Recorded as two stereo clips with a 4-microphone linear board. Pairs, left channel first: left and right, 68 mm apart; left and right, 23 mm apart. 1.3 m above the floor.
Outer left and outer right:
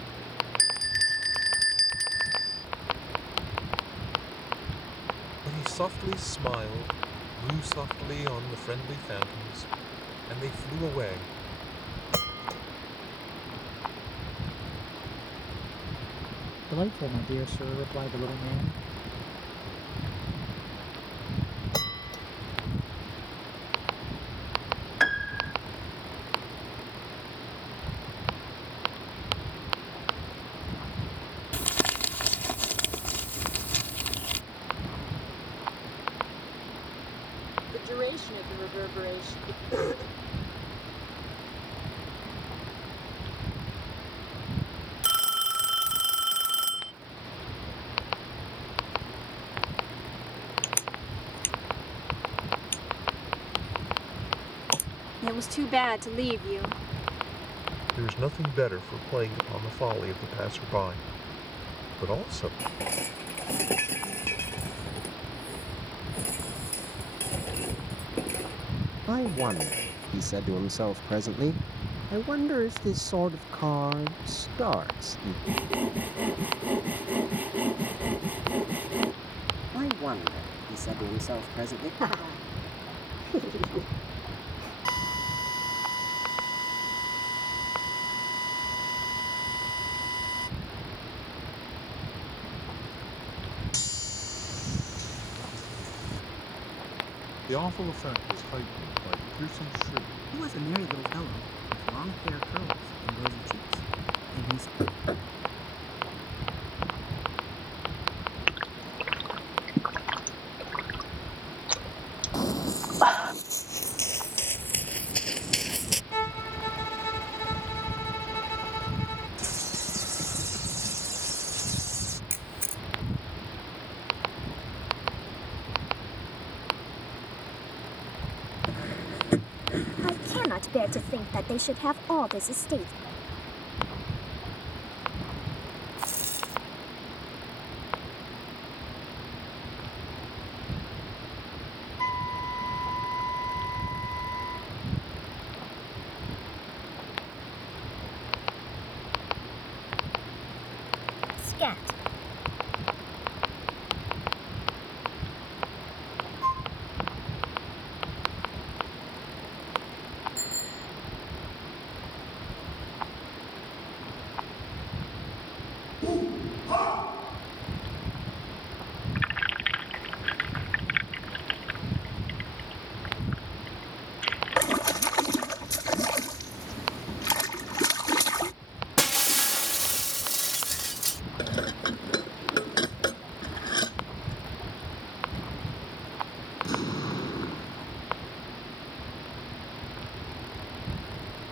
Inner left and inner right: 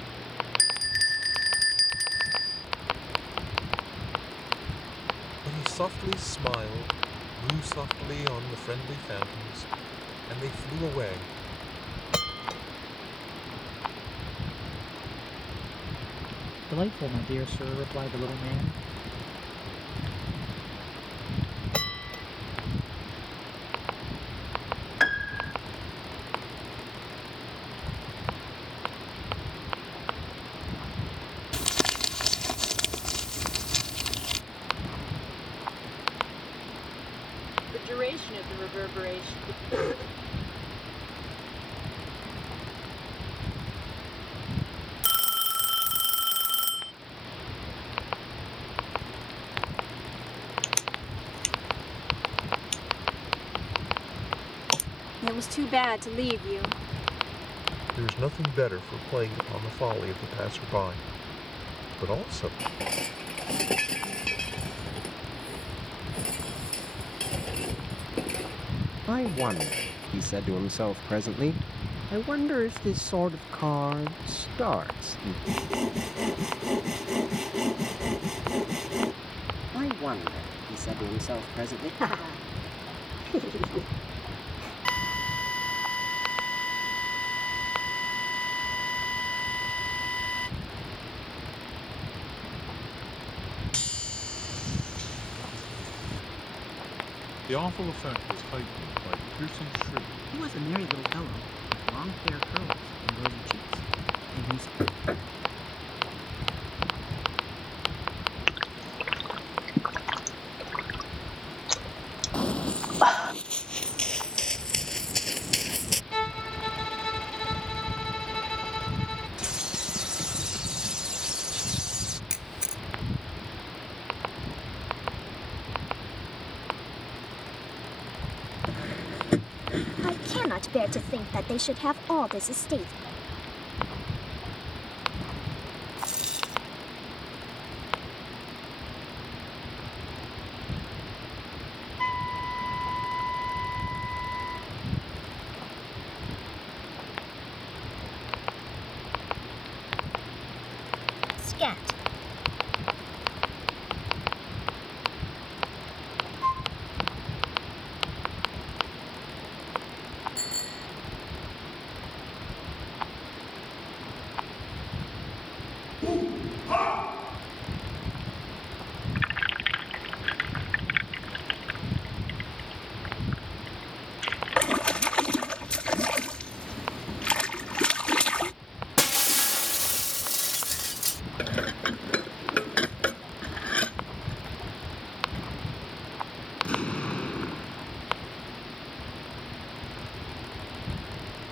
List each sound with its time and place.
0.6 s a bell: 5° left (ahead or behind)
5.5 s a man speaking: centre (ahead or behind)
12.1 s a bell: 35° right (ahead or behind)
16.7 s a man speaking: 65° left (ahead or behind)
21.7 s a bell: 65° left (ahead or behind)
25.0 s a piano: centre (ahead or behind)
31.5 s crumpling: 30° left (ahead or behind)
37.7 s a woman speaking: 75° right (ahead or behind)
39.7 s a cough: 50° left (ahead or behind)
45.0 s a phone ringing: 10° right (ahead or behind)
50.6 s crushing: 30° left (ahead or behind)
55.2 s a woman speaking: 5° right (ahead or behind)
58.0 s a man speaking: centre (ahead or behind)
62.6 s dishes clattering: 30° left (ahead or behind)
69.1 s a man speaking: 60° right (ahead or behind)
75.5 s sawing: 25° right (ahead or behind)
79.7 s a man speaking: 45° right (ahead or behind)
82.0 s laughter: 65° right (ahead or behind)
84.8 s a drill: 85° left
93.7 s a chime: 55° left (ahead or behind)
97.5 s a man speaking: 55° left (ahead or behind)
100.3 s a man speaking: 40° left (ahead or behind)
104.8 s knocking: 80° left
108.5 s a gasp: 20° right (ahead or behind)
112.3 s running footsteps: 55° left (ahead or behind); by 116.0 s 5° right (ahead or behind)
116.1 s a violin: 40° left (ahead or behind)
119.4 s a bird: 40° right (ahead or behind)
122.3 s a camera shutter: 30° right (ahead or behind)
128.7 s cutlery clinking: 35° left (ahead or behind)
130.0 s a woman speaking: 30° left (ahead or behind)
136.0 s a dropped coin: 30° right (ahead or behind)
142.0 s a flute: 55° left (ahead or behind)
151.4 s a woman speaking: 30° left (ahead or behind)
156.4 s a flute: 45° right (ahead or behind)
160.4 s a bicycle bell: 40° left (ahead or behind)
166.0 s a shout: 80° left
169.2 s keys jangling: 15° left (ahead or behind)
174.6 s a splash: 60° left (ahead or behind)
179.0 s breaking glass: 5° left (ahead or behind)
181.4 s dishes clattering: 80° left
186.6 s an explosion: 75° left (ahead or behind)